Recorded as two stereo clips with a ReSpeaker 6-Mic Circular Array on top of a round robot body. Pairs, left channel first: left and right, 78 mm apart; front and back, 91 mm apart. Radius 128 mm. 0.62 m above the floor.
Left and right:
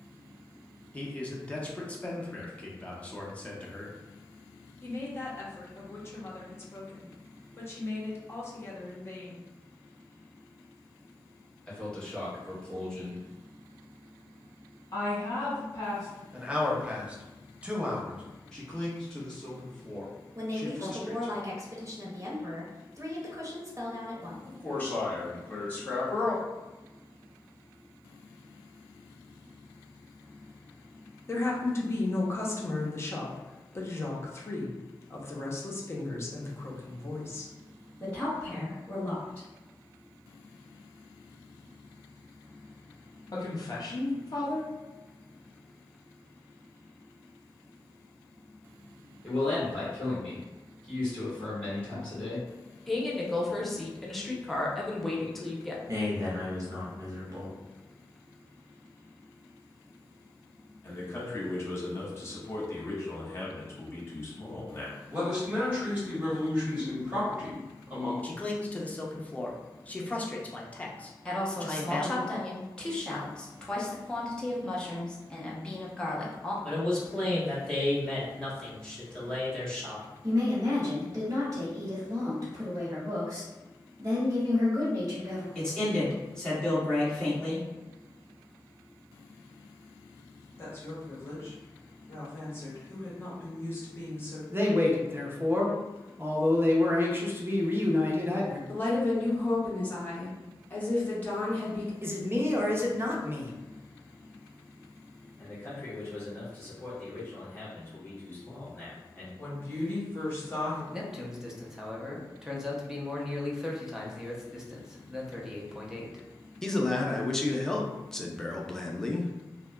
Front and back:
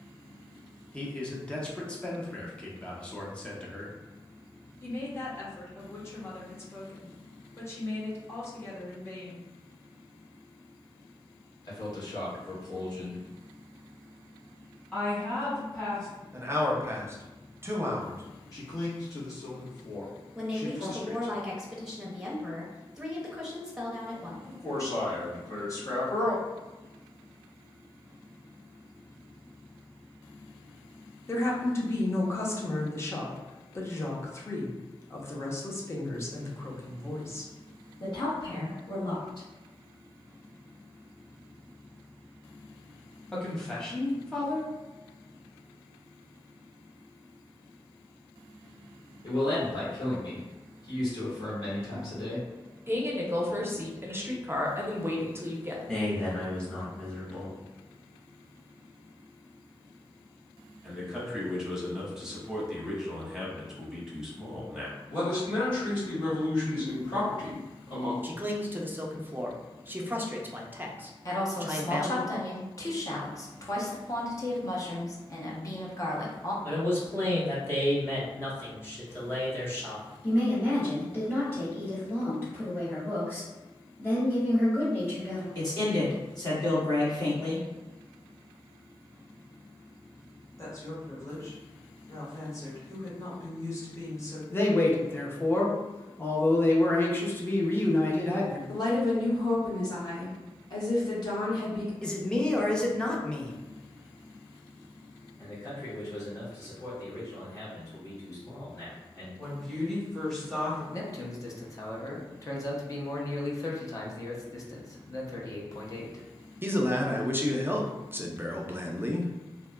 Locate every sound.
0.9 s a man speaking: 55° left, 0.8 m
4.8 s a woman speaking: 50° left, 0.9 m
11.7 s a man speaking: 15° left, 1.3 m
14.9 s a woman speaking: 70° left, 1.1 m
16.3 s a man speaking: 155° right, 0.7 m
18.5 s a man speaking: 10° left, 1.1 m
20.4 s a woman speaking: 100° right, 0.7 m
24.4 s a man speaking: 30° left, 1.2 m
31.3 s a woman speaking: 50° left, 0.8 m
38.0 s a woman speaking: 25° left, 1.4 m
43.3 s a woman speaking: 80° left, 0.9 m
49.2 s a man speaking: 15° left, 2.0 m
52.9 s a woman speaking: 175° left, 0.7 m
55.9 s a man speaking: 75° right, 1.1 m
60.8 s a man speaking: 100° left, 1.0 m
65.1 s a man speaking: 10° right, 1.5 m
68.2 s a man speaking: 140° left, 0.6 m
71.2 s a woman speaking: 15° left, 0.9 m
76.6 s a man speaking: 20° left, 1.3 m
80.2 s a woman speaking: 60° right, 1.3 m
85.5 s a man speaking: 15° left, 1.7 m
90.6 s a woman speaking: 45° left, 1.2 m
94.5 s a man speaking: 50° right, 0.7 m
98.7 s a woman speaking: 25° left, 1.3 m
102.0 s a man speaking: 70° right, 0.6 m
105.4 s a man speaking: 40° left, 1.0 m
109.4 s a woman speaking: 80° left, 1.2 m
110.9 s a man speaking: 10° right, 0.7 m
116.6 s a man speaking: 165° left, 0.5 m